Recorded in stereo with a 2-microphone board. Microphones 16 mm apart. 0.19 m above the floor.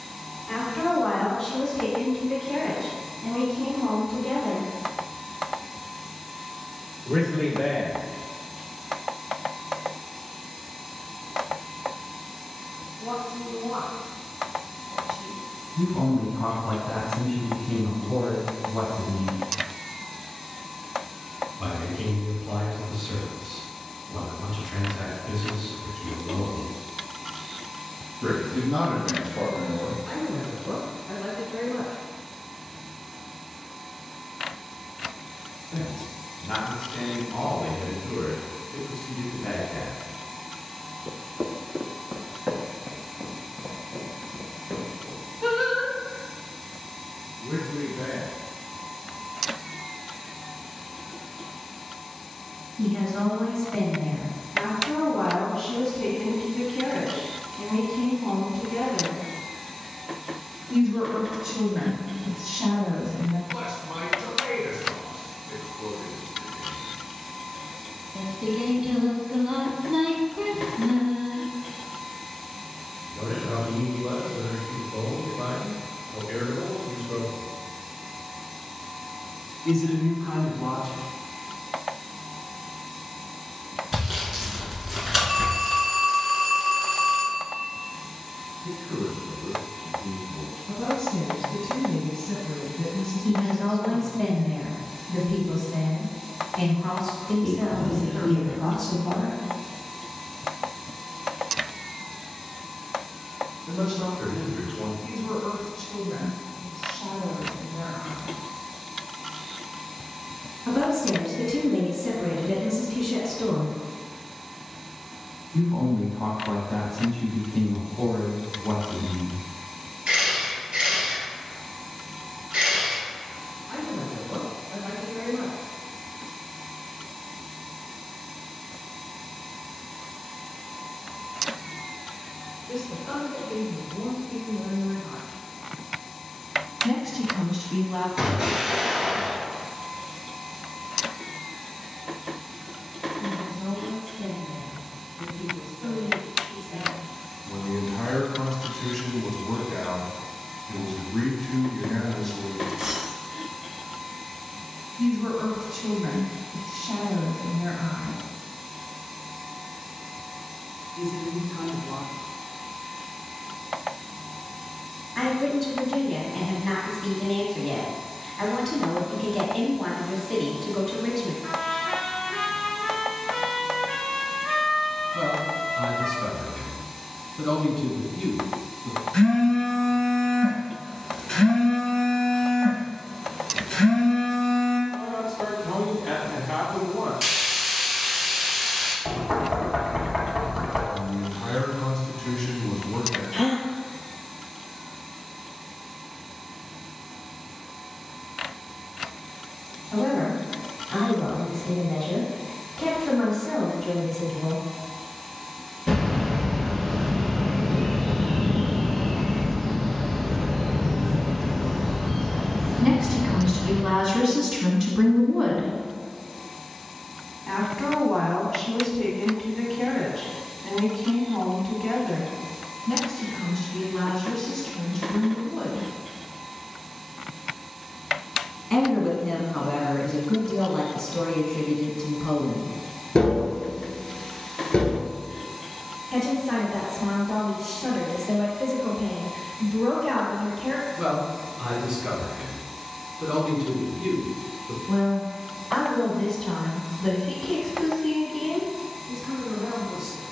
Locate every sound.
0.5 s a woman speaking: 20° left (ahead or behind), 1.3 m; by 4.7 s 15° left (ahead or behind), 2.5 m
7.0 s a man speaking: 5° left (ahead or behind), 1.8 m
13.0 s a woman speaking: 25° right (ahead or behind), 1.3 m
15.8 s a man speaking: 20° left (ahead or behind), 1.4 m
21.6 s a man speaking: 15° right (ahead or behind), 1.6 m
28.2 s a man speaking: 20° right (ahead or behind), 1.8 m
30.1 s a man speaking: 15° left (ahead or behind), 1.4 m
35.7 s a man speaking: 35° left (ahead or behind), 1.1 m
41.1 s footsteps: 30° right (ahead or behind), 0.6 m; by 45.2 s 45° right (ahead or behind), 2 m
45.4 s singing: 10° right (ahead or behind), 0.7 m
47.4 s a man speaking: 35° left (ahead or behind), 1.8 m
52.8 s a woman speaking: 25° left (ahead or behind), 1.6 m
54.5 s a woman speaking: 25° left (ahead or behind), 1.8 m
60.7 s a woman speaking: 25° right (ahead or behind), 1.5 m
63.5 s a man speaking: 40° right (ahead or behind), 1.8 m
68.2 s singing: 45° right (ahead or behind), 0.8 m
73.1 s a man speaking: 35° right (ahead or behind), 1.9 m
79.7 s a man speaking: 5° right (ahead or behind), 1.5 m
83.9 s sawing: 20° right (ahead or behind), 1.1 m
85.3 s a phone ringing: 5° right (ahead or behind), 1.2 m
88.6 s a man speaking: 30° right (ahead or behind), 1.2 m
90.7 s a woman speaking: 30° left (ahead or behind), 1.8 m
93.2 s a woman speaking: 20° left (ahead or behind), 1.3 m
97.4 s a woman speaking: 20° left (ahead or behind), 1.6 m
103.7 s a man speaking: 35° right (ahead or behind), 1.9 m
105.0 s a woman speaking: 25° left (ahead or behind), 1.2 m
110.7 s a woman speaking: 15° right (ahead or behind), 1.8 m
115.5 s a man speaking: 15° left (ahead or behind), 1.0 m
120.1 s a camera shutter: 75° right (ahead or behind), 2.0 m
123.7 s a man speaking: 35° right (ahead or behind), 1.5 m
132.7 s a woman speaking: 10° left (ahead or behind), 2.0 m
136.8 s a woman speaking: 20° right (ahead or behind), 1.1 m
138.2 s an explosion: 45° right (ahead or behind), 1.2 m
143.2 s a woman speaking: 45° right (ahead or behind), 1.4 m
145.8 s a woman speaking: 20° left (ahead or behind), 1.1 m
147.5 s a man speaking: 10° left (ahead or behind), 1.0 m
152.7 s a dropped coin: 35° right (ahead or behind), 0.6 m
155.0 s a woman speaking: 20° right (ahead or behind), 1.2 m
161.0 s a man speaking: 20° right (ahead or behind), 1.5 m
165.2 s a woman speaking: centre (ahead or behind), 1.2 m
171.4 s a trumpet: 35° left (ahead or behind), 1.1 m
175.1 s a man speaking: 35° left (ahead or behind), 1.6 m
179.1 s a phone buzzing: 50° left (ahead or behind), 1.0 m
184.9 s a man speaking: 10° right (ahead or behind), 1.9 m
187.2 s frying: 20° right (ahead or behind), 1.3 m
189.1 s knocking: 20° right (ahead or behind), 0.8 m
190.9 s a man speaking: 35° left (ahead or behind), 1.3 m
193.3 s a gasp: 5° right (ahead or behind), 0.6 m
199.9 s a woman speaking: 25° left (ahead or behind), 1.3 m
205.9 s a bird: centre (ahead or behind), 1.7 m
212.8 s a woman speaking: 25° right (ahead or behind), 1.3 m
217.5 s a woman speaking: 25° left (ahead or behind), 1.0 m
222.9 s a woman speaking: 25° left (ahead or behind), 1.6 m
228.7 s a woman speaking: 35° left (ahead or behind), 1.5 m
233.2 s tapping: 55° left (ahead or behind), 0.8 m
236.1 s a woman speaking: 5° left (ahead or behind), 1.0 m
241.0 s a man speaking: 40° right (ahead or behind), 1.5 m
244.9 s a woman speaking: 15° left (ahead or behind), 1.1 m
249.1 s a woman speaking: 35° right (ahead or behind), 1.8 m